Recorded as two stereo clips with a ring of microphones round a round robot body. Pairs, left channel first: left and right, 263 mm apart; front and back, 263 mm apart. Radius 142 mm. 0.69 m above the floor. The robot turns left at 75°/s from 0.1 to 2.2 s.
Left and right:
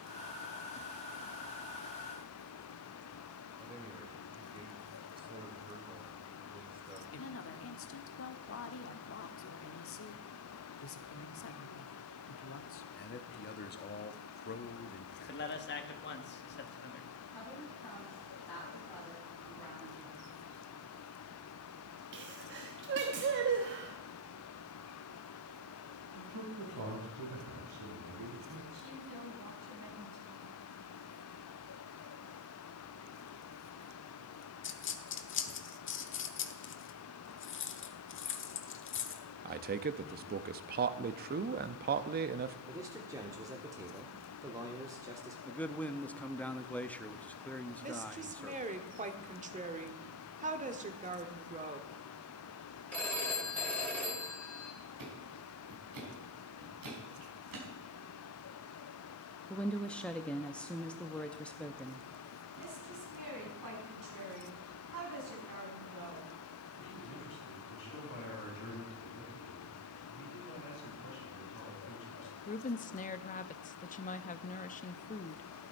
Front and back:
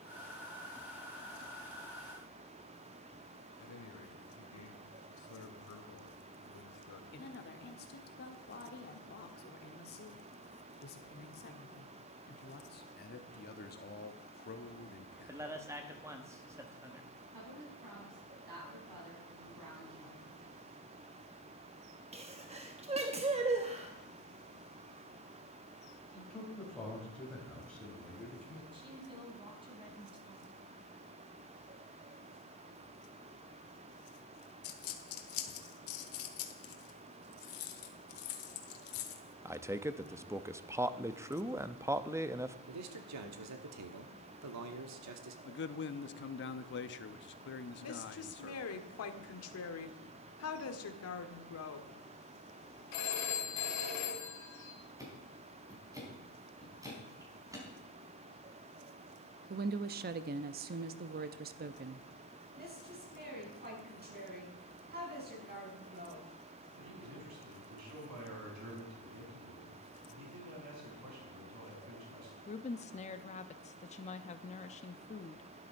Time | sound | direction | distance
3.6 | a man speaking | 20° right | 3 m
7.1 | a woman speaking | 55° left | 1.3 m
13.0 | a man speaking | 50° left | 1.1 m
15.3 | a man speaking | 105° left | 1.2 m
17.3 | a woman speaking | 170° left | 5 m
22.1 | a sneeze | 120° right | 0.9 m
26.1 | a man speaking | 85° right | 5 m
28.7 | a woman speaking | 110° right | 5 m
34.6 | a dropped coin | 45° left | 1.1 m
39.5 | a man speaking | 110° right | 0.5 m
42.7 | a man speaking | 170° right | 1.4 m
45.5 | a man speaking | 10° left | 0.8 m
47.8 | a woman speaking | 30° right | 1.5 m
52.9 | a phone ringing | 5° left | 4 m
55.0 | ticking | 105° right | 4 m
59.5 | a woman speaking | 175° left | 0.5 m
62.6 | a woman speaking | 125° right | 6 m
66.8 | a man speaking | 140° left | 5 m
72.5 | a woman speaking | 50° left | 0.6 m